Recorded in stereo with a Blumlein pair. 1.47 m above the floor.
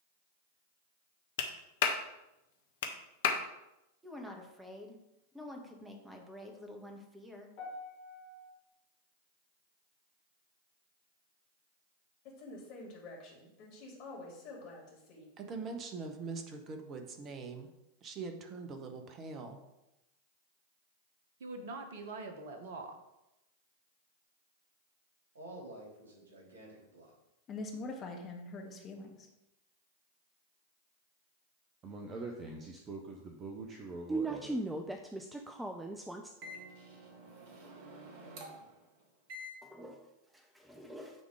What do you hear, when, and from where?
1.4 s a clap: 55° left, 1.0 m
4.0 s a woman speaking: 5° right, 1.6 m
7.6 s a piano: 45° left, 2.5 m
12.2 s a woman speaking: 45° left, 2.5 m
15.4 s a woman speaking: 30° right, 1.2 m
21.4 s a woman speaking: 55° right, 1.3 m
25.4 s a man speaking: 65° right, 3.5 m
27.5 s a woman speaking: 25° left, 1.6 m
31.8 s a man speaking: 25° right, 1.0 m
34.1 s a woman speaking: 5° right, 0.5 m
36.4 s a microwave: 45° right, 1.6 m
39.6 s a toilet flushing: 5° right, 0.9 m